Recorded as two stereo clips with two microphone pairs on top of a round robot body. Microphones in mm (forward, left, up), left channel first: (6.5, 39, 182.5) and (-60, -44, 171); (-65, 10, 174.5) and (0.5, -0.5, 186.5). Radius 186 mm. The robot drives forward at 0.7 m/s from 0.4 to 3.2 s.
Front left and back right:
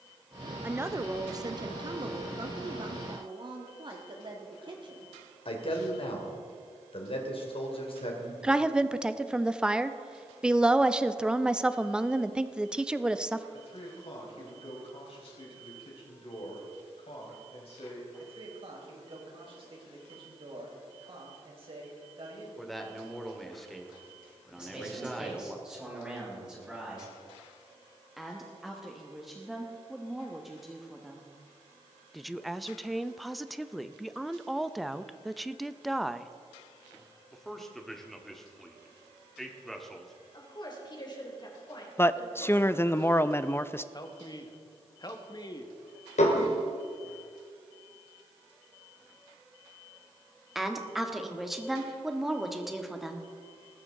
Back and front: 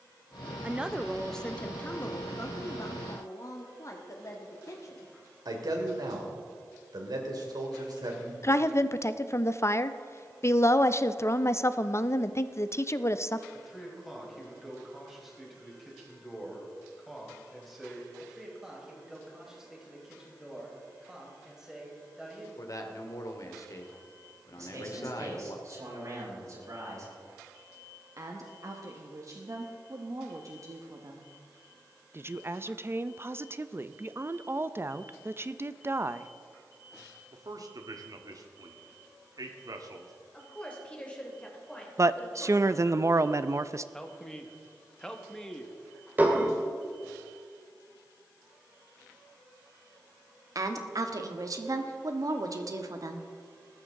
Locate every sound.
0.6 s a woman speaking: 80° right, 1.0 m; by 5.1 s 165° right, 2.0 m
5.5 s a man speaking: 15° left, 2.5 m
8.4 s a woman speaking: 155° left, 0.9 m
13.5 s a man speaking: 80° left, 4.5 m
18.2 s a man speaking: 95° right, 5 m
22.6 s a man speaking: 140° left, 2.5 m
24.6 s a man speaking: 50° right, 6 m
28.2 s a woman speaking: 45° right, 1.5 m
32.1 s a woman speaking: 50° right, 0.8 m
37.3 s a man speaking: 40° right, 1.8 m
40.3 s a woman speaking: 100° left, 3 m
42.0 s a man speaking: 10° right, 0.7 m
43.9 s a man speaking: 100° left, 1.6 m
46.2 s dishes clattering: 55° left, 1.8 m
50.5 s a woman speaking: 45° right, 1.5 m